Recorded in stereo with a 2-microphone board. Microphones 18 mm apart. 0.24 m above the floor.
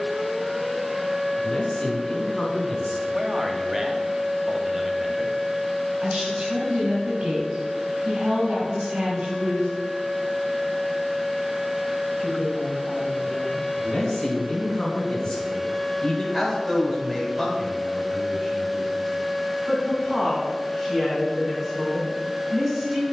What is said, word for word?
Blessing in Columbus. Where are you, Red? called the gnome inventor. As she turned in at the gate, he held out his hand to Ruth. To good night, darling Red. Blessing in Columbus. Even as those who make Buckingham a good wishing booth. But Papa, she added the next moment, misty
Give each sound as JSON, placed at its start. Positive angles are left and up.
{"t": 1.4, "sound": "a man speaking", "side_deg": 60, "distance_m": 3.0}
{"t": 3.1, "sound": "a man speaking", "side_deg": -20, "distance_m": 1.0}
{"t": 6.0, "sound": "a woman speaking", "side_deg": -50, "distance_m": 2.5}
{"t": 12.2, "sound": "a man speaking", "side_deg": 25, "distance_m": 1.3}
{"t": 13.8, "sound": "a man speaking", "side_deg": 35, "distance_m": 2.5}
{"t": 16.3, "sound": "a man speaking", "side_deg": 0, "distance_m": 1.7}
{"t": 19.7, "sound": "a woman speaking", "side_deg": -5, "distance_m": 2.5}